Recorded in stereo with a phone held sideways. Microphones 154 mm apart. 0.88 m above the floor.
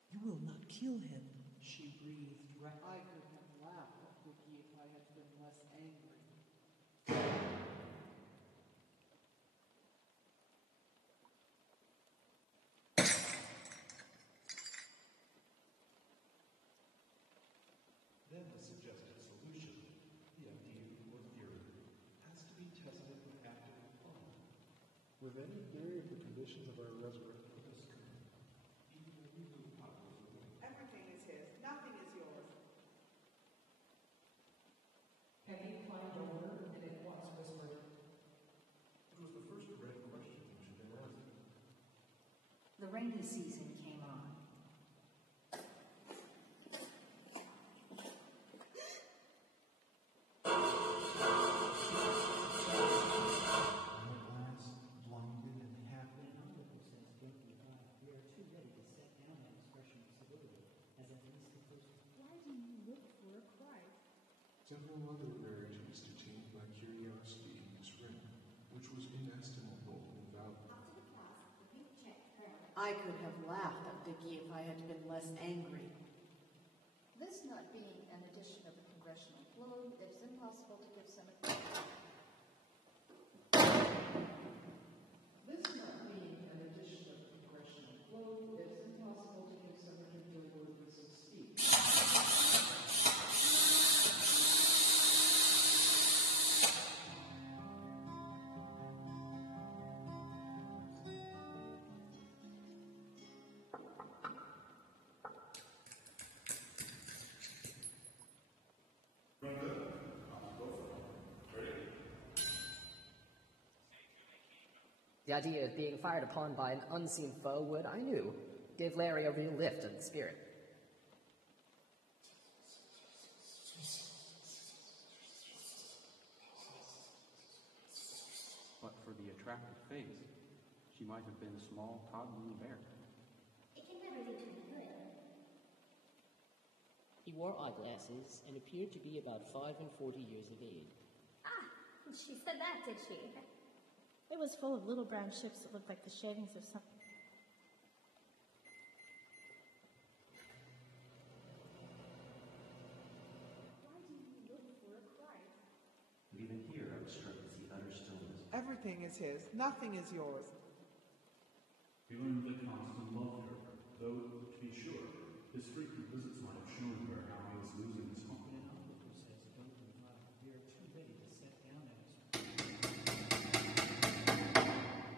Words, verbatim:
You will not kill him, she breathed. Right. I could have laughed at Cookie if I had been less angry. Then the suggested solution, the idea or theory, has to be tested with active fun. With any theory of the conditions of our resurrection, everything is his, nothing is yours. Peggy climbed over and at once whispered. It was the first red question which had been asked. The rainy season came on. Several other rarities detained my curiosity in this ring, which was inestimable in value. I could have laughed at Vicky if I had been less angry. This not being an edition of the Congressional Globe, it is impossible to give some advice. This not being an edition of the Congressional Globe, it is impossible to give some particular words of speech. The idea of being fired upon by an unseen foe would, I knew, give Larry a real lift in the spirit. But for the attractive face, she might have been a small, toddling bear. It can never do any good. He wore eyeglasses and appeared to be about five and forty years of age. Ah, she said that, did she? It was full of little brown ships that looked like the shavings of some... Why do you look for a Christ? But even here I was struck with the utter stillness. Everything is his, nothing is yours. Feeling the constant love for her, though, to be sure, his frequent visits might have shown her how he was losing his confidence. We are too ready to set down and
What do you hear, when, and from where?
0.1 s a woman speaking: 20° right (ahead or behind), 1.0 m; by 2.7 s 45° right (ahead or behind), 2.0 m
2.8 s a woman speaking: 40° right (ahead or behind), 1.5 m
7.1 s a door slam: 70° right (ahead or behind), 5 m
13.0 s breaking glass: centre (ahead or behind), 0.8 m
18.2 s a man speaking: 80° right, 6 m
25.2 s a man speaking: 45° right (ahead or behind), 1.7 m
27.4 s a man speaking: 5° left (ahead or behind), 6 m
30.6 s a woman speaking: 60° right (ahead or behind), 2.5 m
35.4 s a woman speaking: 45° right (ahead or behind), 7 m
39.1 s a man speaking: 15° left (ahead or behind), 4 m
42.8 s a woman speaking: 25° right (ahead or behind), 2 m
45.5 s footsteps: 10° left (ahead or behind), 2 m; by 48.6 s 25° left (ahead or behind), 1.8 m
48.7 s a gasp: 45° right (ahead or behind), 0.6 m
50.5 s dishes clattering: 10° right (ahead or behind), 3 m
53.9 s a man speaking: 35° left (ahead or behind), 4 m
56.2 s a man speaking: 65° right (ahead or behind), 2 m
62.2 s a woman speaking: 40° left (ahead or behind), 0.8 m
64.7 s a man speaking: 50° right (ahead or behind), 2.5 m
70.7 s a woman speaking: 50° left (ahead or behind), 2.5 m
72.8 s a woman speaking: centre (ahead or behind), 1.9 m
77.2 s a woman speaking: 25° left (ahead or behind), 1.8 m
81.4 s a door slam: 25° right (ahead or behind), 0.8 m
85.4 s a woman speaking: 40° right (ahead or behind), 4 m
91.6 s a drill: 70° right (ahead or behind), 2.5 m
97.1 s a guitar: 40° right (ahead or behind), 1.7 m
101.9 s a guitar: 40° right (ahead or behind), 1.6 m
103.7 s knocking: 10° right (ahead or behind), 2 m
105.5 s crushing: 75° right (ahead or behind), 1.7 m
107.8 s a clink: 55° right (ahead or behind), 0.9 m
109.4 s a bicycle bell: 15° left (ahead or behind), 6.5 m
113.8 s whispering: 45° right (ahead or behind), 0.9 m
115.3 s a man speaking: 15° right (ahead or behind), 0.6 m
122.2 s whispering: 85° right, 5 m
128.8 s a man speaking: 10° right (ahead or behind), 1.3 m
133.8 s a woman speaking: 75° right (ahead or behind), 6 m
137.3 s a woman speaking: 45° left (ahead or behind), 0.6 m
141.4 s a woman speaking: 25° left (ahead or behind), 1.1 m
144.3 s a woman speaking: 30° right (ahead or behind), 0.5 m
146.9 s a microwave: 45° left (ahead or behind), 2 m
153.8 s a woman speaking: 35° right (ahead or behind), 2 m
156.3 s a man speaking: 10° right (ahead or behind), 4.5 m
158.5 s a woman speaking: 40° right (ahead or behind), 0.6 m
162.1 s a man speaking: 70° right (ahead or behind), 3 m
168.4 s a man speaking: 75° right (ahead or behind), 3.5 m
172.3 s hammering: 5° right (ahead or behind), 2 m